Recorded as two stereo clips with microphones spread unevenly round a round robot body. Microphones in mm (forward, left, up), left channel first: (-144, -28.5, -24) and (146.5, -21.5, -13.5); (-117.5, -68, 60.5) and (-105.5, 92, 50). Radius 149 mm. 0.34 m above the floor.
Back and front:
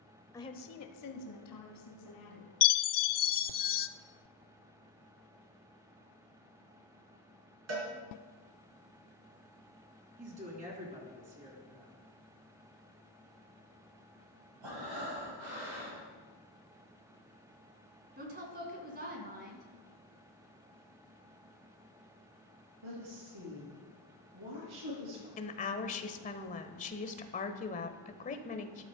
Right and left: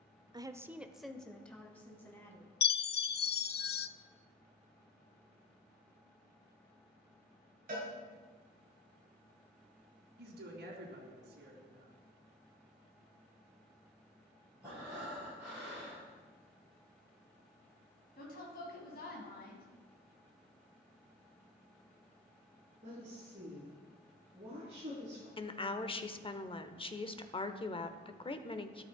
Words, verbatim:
I have seen it since in the town of Cincinnati. He's doing everybody's here. Don't tell folk it was I, mind. Let us see. Why should this... In the hours she spent alone, she used to argue out a great many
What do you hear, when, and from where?
0.3 s a woman speaking: 110° left, 0.9 m; by 2.5 s 170° right, 3 m
2.6 s a chime: 115° right, 0.6 m
7.7 s a cowbell: 45° left, 3.5 m
10.2 s a woman speaking: 65° left, 3.5 m
14.6 s breathing: 5° left, 7.5 m
18.2 s a woman speaking: 55° right, 3 m
22.8 s a woman speaking: 20° left, 7 m
25.4 s a woman speaking: 135° right, 1.1 m